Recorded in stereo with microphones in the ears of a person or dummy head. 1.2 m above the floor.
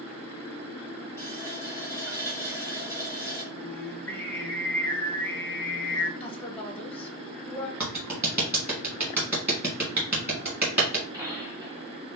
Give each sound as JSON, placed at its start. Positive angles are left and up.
{"t": 1.2, "sound": "a running tap", "side_deg": -15, "distance_m": 1.5}
{"t": 3.5, "sound": "singing", "side_deg": 10, "distance_m": 0.8}
{"t": 6.2, "sound": "a woman speaking", "side_deg": 10, "distance_m": 0.9}
{"t": 7.8, "sound": "a clap", "side_deg": -10, "distance_m": 2.0}
{"t": 11.1, "sound": "a gunshot", "side_deg": -15, "distance_m": 1.7}